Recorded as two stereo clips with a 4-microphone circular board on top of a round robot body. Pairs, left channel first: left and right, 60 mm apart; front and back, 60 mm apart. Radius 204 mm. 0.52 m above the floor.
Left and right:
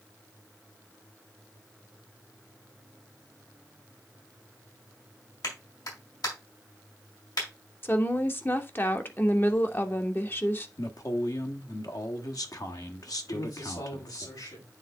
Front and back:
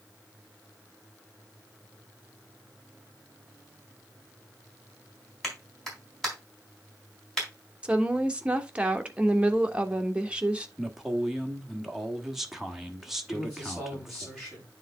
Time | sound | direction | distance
5.4 | a clap | 85° left | 4 m
7.8 | a woman speaking | 115° left | 1.4 m
10.8 | a man speaking | 95° left | 1.6 m
13.3 | a man speaking | 95° left | 7 m